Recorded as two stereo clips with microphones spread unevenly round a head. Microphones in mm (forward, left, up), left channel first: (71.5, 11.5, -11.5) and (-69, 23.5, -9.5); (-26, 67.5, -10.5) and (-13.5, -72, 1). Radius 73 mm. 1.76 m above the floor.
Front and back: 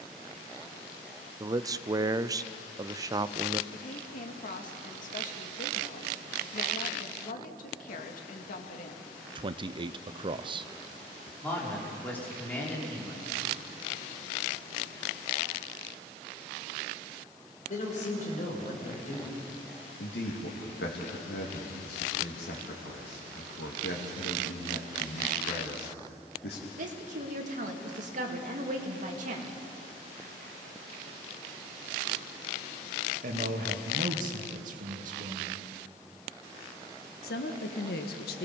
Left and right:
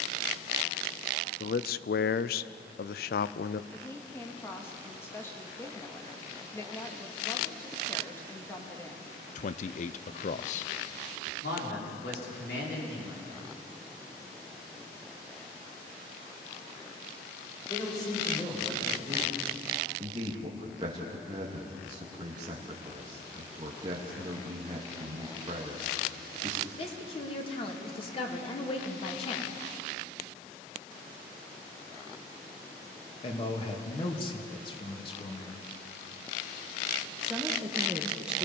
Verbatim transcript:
The lit squares of the shop were lit. The paint came across on especially big ones looked like the luggage of carriage in Dumble Inn. twenty-eight across. Monmouth was to command in England. They don't seem to know what they're doing. Indeed, what would better prepare them for supreme sacrifice and for a death held in neck from these prayers? This, this peculiar talent was discovered and awakened by chance. M O held no secrets from this woman. Some of the committee which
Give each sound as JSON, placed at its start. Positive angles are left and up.
{"t": 1.4, "sound": "a man speaking", "azimuth_deg": 110, "distance_m": 0.6}
{"t": 3.7, "sound": "a woman speaking", "azimuth_deg": 20, "distance_m": 2.5}
{"t": 9.3, "sound": "a man speaking", "azimuth_deg": 125, "distance_m": 0.6}
{"t": 11.4, "sound": "a man speaking", "azimuth_deg": 75, "distance_m": 5.5}
{"t": 17.7, "sound": "a man speaking", "azimuth_deg": 30, "distance_m": 6.0}
{"t": 20.0, "sound": "a man speaking", "azimuth_deg": -20, "distance_m": 2.5}
{"t": 26.8, "sound": "a woman speaking", "azimuth_deg": 145, "distance_m": 2.5}
{"t": 33.2, "sound": "a man speaking", "azimuth_deg": 150, "distance_m": 2.5}
{"t": 37.2, "sound": "a woman speaking", "azimuth_deg": 0, "distance_m": 1.8}